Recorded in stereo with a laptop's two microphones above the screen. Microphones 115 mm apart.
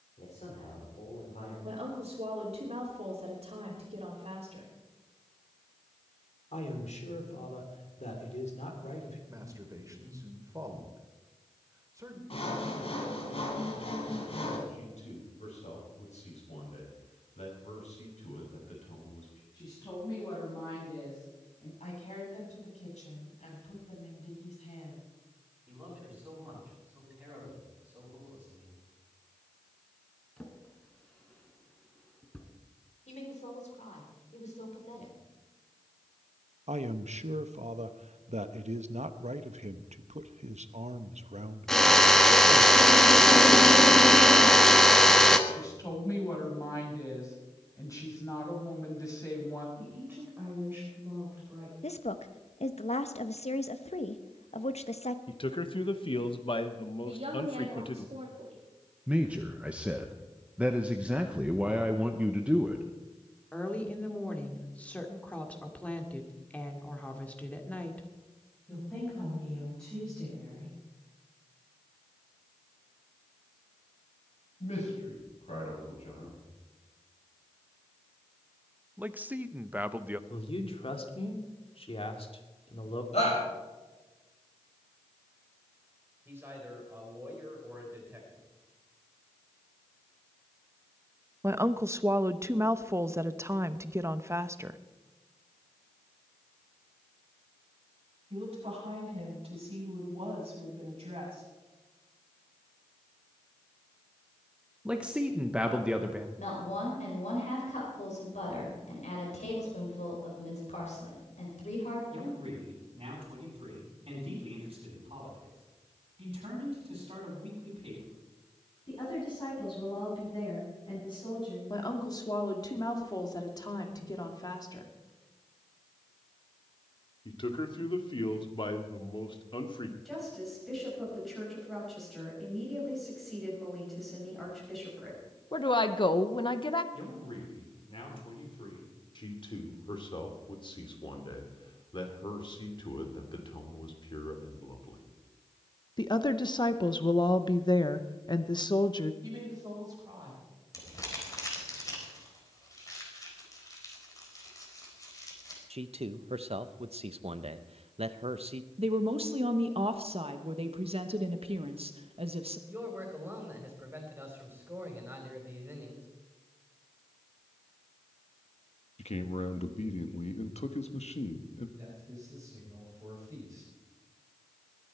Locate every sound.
0.2 s a man speaking: 75° left (ahead or behind), 3.5 m
1.6 s a woman speaking: 65° right (ahead or behind), 3.5 m
6.5 s a man speaking: 80° left, 3 m
9.3 s a man speaking: 30° right (ahead or behind), 3.5 m
12.3 s sawing: 55° left (ahead or behind), 3 m
14.7 s a man speaking: 85° left, 6 m
19.5 s a woman speaking: 35° left (ahead or behind), 8 m
21.8 s a woman speaking: 85° left, 7.5 m
25.7 s a man speaking: 15° right (ahead or behind), 8 m
30.4 s a drawer: 10° left (ahead or behind), 2.5 m
33.1 s a woman speaking: 80° left, 4 m
36.7 s a man speaking: 80° right, 0.8 m
41.7 s a drill: 5° left (ahead or behind), 1.2 m
45.5 s a woman speaking: 30° left (ahead or behind), 6 m
49.8 s a woman speaking: 20° right (ahead or behind), 4 m
51.8 s a woman speaking: 70° left (ahead or behind), 0.9 m
55.3 s a man speaking: 50° left (ahead or behind), 1.0 m
57.1 s a woman speaking: 70° right (ahead or behind), 2 m
59.1 s a man speaking: 10° right (ahead or behind), 0.9 m
63.5 s a woman speaking: 10° left (ahead or behind), 2 m
68.7 s a woman speaking: 5° left (ahead or behind), 5.5 m
74.6 s a man speaking: 75° left (ahead or behind), 7.5 m
79.0 s a man speaking: 15° right (ahead or behind), 0.5 m
80.3 s a man speaking: 55° left (ahead or behind), 2 m
83.1 s a shout: 65° left (ahead or behind), 5 m
86.2 s a man speaking: 20° right (ahead or behind), 3.5 m
91.4 s a woman speaking: 25° right (ahead or behind), 0.8 m
98.3 s a woman speaking: 55° right (ahead or behind), 7 m
104.8 s a man speaking: 10° right (ahead or behind), 0.7 m
106.4 s a woman speaking: 85° left, 4.5 m
112.1 s a man speaking: 55° right (ahead or behind), 8 m
118.9 s a woman speaking: 45° left (ahead or behind), 9 m
121.7 s a woman speaking: 35° left (ahead or behind), 2.5 m
127.2 s a man speaking: 45° left (ahead or behind), 1.8 m
130.1 s a woman speaking: centre (ahead or behind), 5.5 m
135.5 s a woman speaking: 45° left (ahead or behind), 0.8 m
136.9 s a man speaking: 50° left (ahead or behind), 3.5 m
139.2 s a man speaking: 45° left (ahead or behind), 3 m
146.0 s a woman speaking: 40° left (ahead or behind), 0.7 m
149.2 s a woman speaking: 35° right (ahead or behind), 5 m
150.7 s crumpling: 30° left (ahead or behind), 4.5 m
155.7 s a man speaking: 60° right (ahead or behind), 0.6 m
158.8 s a woman speaking: 60° right (ahead or behind), 1.2 m
162.7 s a man speaking: 20° right (ahead or behind), 4 m
169.0 s a man speaking: 70° left (ahead or behind), 1.2 m
171.8 s a man speaking: 30° right (ahead or behind), 6 m